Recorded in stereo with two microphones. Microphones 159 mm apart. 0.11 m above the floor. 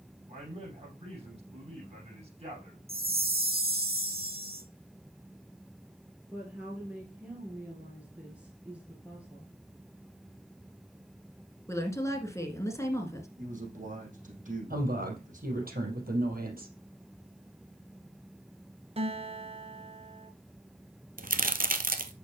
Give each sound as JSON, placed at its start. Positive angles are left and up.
{"t": 0.3, "sound": "a man speaking", "side_deg": -40, "distance_m": 5.0}
{"t": 2.9, "sound": "a chime", "side_deg": -80, "distance_m": 1.5}
{"t": 6.3, "sound": "a woman speaking", "side_deg": -10, "distance_m": 2.0}
{"t": 11.7, "sound": "a woman speaking", "side_deg": 20, "distance_m": 1.5}
{"t": 13.4, "sound": "a man speaking", "side_deg": -55, "distance_m": 4.5}
{"t": 14.7, "sound": "a woman speaking", "side_deg": -65, "distance_m": 4.0}
{"t": 19.0, "sound": "a guitar", "side_deg": -40, "distance_m": 1.9}
{"t": 21.2, "sound": "a crack", "side_deg": -65, "distance_m": 0.8}